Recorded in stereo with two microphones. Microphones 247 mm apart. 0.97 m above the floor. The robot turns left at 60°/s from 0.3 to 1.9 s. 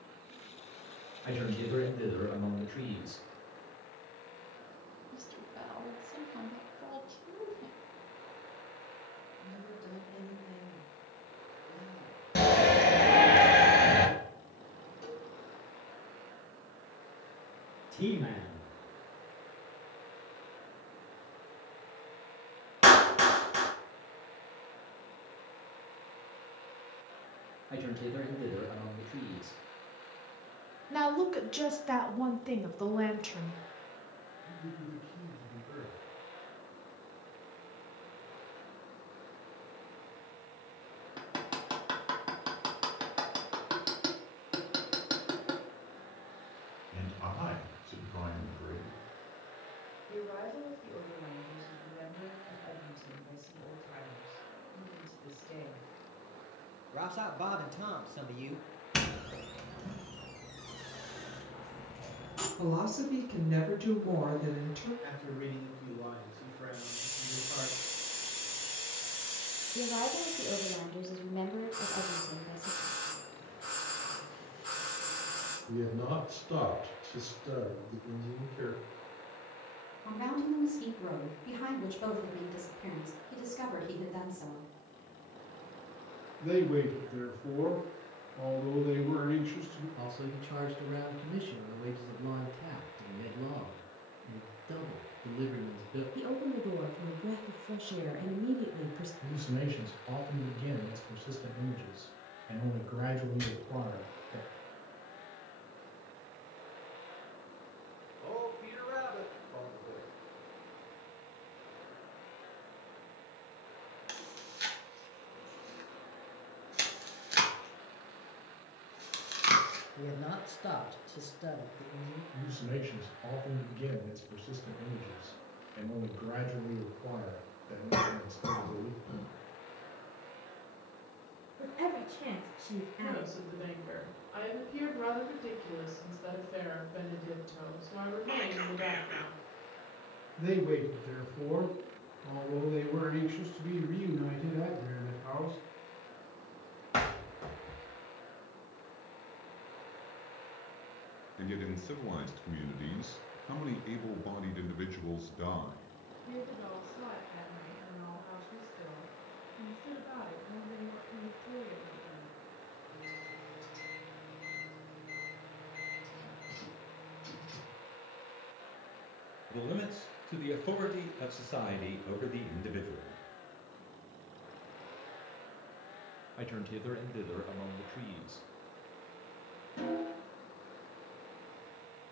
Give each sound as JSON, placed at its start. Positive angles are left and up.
{"t": 1.2, "sound": "a man speaking", "azimuth_deg": 110, "distance_m": 2.0}
{"t": 5.1, "sound": "a woman speaking", "side_deg": -15, "distance_m": 0.5}
{"t": 9.4, "sound": "a woman speaking", "side_deg": 65, "distance_m": 1.9}
{"t": 12.3, "sound": "a shout", "side_deg": 40, "distance_m": 0.8}
{"t": 15.0, "sound": "a cowbell", "side_deg": 40, "distance_m": 0.9}
{"t": 17.9, "sound": "a man speaking", "side_deg": 60, "distance_m": 1.6}
{"t": 22.8, "sound": "a clap", "side_deg": -25, "distance_m": 0.9}
{"t": 27.7, "sound": "a man speaking", "side_deg": -15, "distance_m": 0.9}
{"t": 30.9, "sound": "a woman speaking", "side_deg": 0, "distance_m": 0.7}
{"t": 34.5, "sound": "a man speaking", "side_deg": 75, "distance_m": 2.5}
{"t": 41.2, "sound": "hammering", "side_deg": -20, "distance_m": 0.6}
{"t": 46.9, "sound": "a man speaking", "side_deg": 30, "distance_m": 1.2}
{"t": 50.1, "sound": "a woman speaking", "side_deg": 50, "distance_m": 2.0}
{"t": 56.9, "sound": "a man speaking", "side_deg": -30, "distance_m": 0.5}
{"t": 58.9, "sound": "a doorbell", "side_deg": 0, "distance_m": 0.7}
{"t": 62.6, "sound": "a woman speaking", "side_deg": -55, "distance_m": 1.3}
{"t": 65.0, "sound": "a man speaking", "side_deg": 50, "distance_m": 2.0}
{"t": 66.7, "sound": "a hiss", "side_deg": 20, "distance_m": 0.8}
{"t": 69.8, "sound": "a woman speaking", "side_deg": 20, "distance_m": 0.6}
{"t": 71.7, "sound": "a doorbell", "side_deg": 20, "distance_m": 1.8}
{"t": 75.7, "sound": "a man speaking", "side_deg": -65, "distance_m": 1.6}
{"t": 80.0, "sound": "a woman speaking", "side_deg": 30, "distance_m": 1.6}
{"t": 86.4, "sound": "a man speaking", "side_deg": 25, "distance_m": 1.4}
{"t": 90.0, "sound": "a man speaking", "side_deg": -70, "distance_m": 0.6}
{"t": 96.2, "sound": "a woman speaking", "side_deg": -55, "distance_m": 0.7}
{"t": 99.2, "sound": "a man speaking", "side_deg": -20, "distance_m": 1.5}
{"t": 103.4, "sound": "chopping", "side_deg": 65, "distance_m": 2.0}
{"t": 108.2, "sound": "a man speaking", "side_deg": 80, "distance_m": 2.5}
{"t": 114.1, "sound": "chewing", "side_deg": -45, "distance_m": 0.6}
{"t": 120.0, "sound": "a man speaking", "side_deg": 45, "distance_m": 0.6}
{"t": 122.3, "sound": "a man speaking", "side_deg": -30, "distance_m": 0.9}
{"t": 127.9, "sound": "a cough", "side_deg": 25, "distance_m": 0.5}
{"t": 131.6, "sound": "a woman speaking", "side_deg": -45, "distance_m": 0.5}
{"t": 133.0, "sound": "a woman speaking", "side_deg": 10, "distance_m": 1.9}
{"t": 138.3, "sound": "whispering", "side_deg": -40, "distance_m": 0.5}
{"t": 140.4, "sound": "a man speaking", "side_deg": -5, "distance_m": 2.5}
{"t": 146.9, "sound": "a door slam", "side_deg": 30, "distance_m": 1.1}
{"t": 151.4, "sound": "a man speaking", "side_deg": 50, "distance_m": 0.5}
{"t": 156.3, "sound": "a woman speaking", "side_deg": 45, "distance_m": 1.3}
{"t": 162.9, "sound": "a microwave", "side_deg": 80, "distance_m": 1.8}
{"t": 169.5, "sound": "a man speaking", "side_deg": 35, "distance_m": 0.6}
{"t": 176.4, "sound": "a man speaking", "side_deg": 5, "distance_m": 0.5}
{"t": 179.8, "sound": "a snare drum", "side_deg": 55, "distance_m": 1.9}